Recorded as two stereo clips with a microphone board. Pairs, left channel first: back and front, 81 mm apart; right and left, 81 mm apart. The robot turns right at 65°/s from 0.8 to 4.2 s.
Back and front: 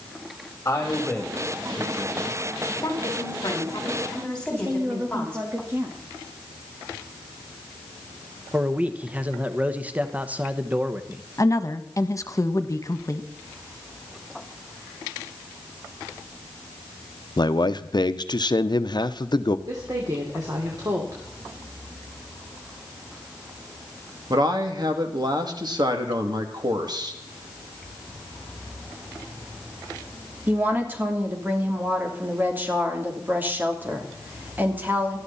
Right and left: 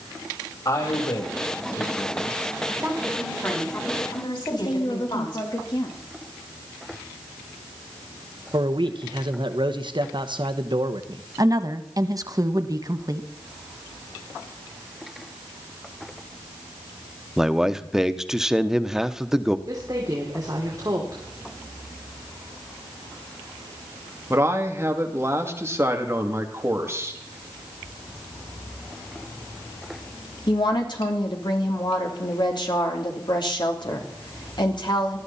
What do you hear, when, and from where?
0.7 s a man speaking: 135° right, 3 m; by 2.4 s 30° right, 3 m
2.8 s a woman speaking: 165° left, 8 m; by 5.5 s 105° right, 8 m
4.5 s a woman speaking: 60° right, 2 m
8.5 s a man speaking: 75° left, 1.2 m
11.4 s a woman speaking: 135° left, 1.4 m
17.4 s a man speaking: 175° left, 1.0 m
19.7 s a woman speaking: 45° left, 3 m
24.3 s a man speaking: 30° left, 2.5 m
30.5 s a woman speaking: 65° right, 3.5 m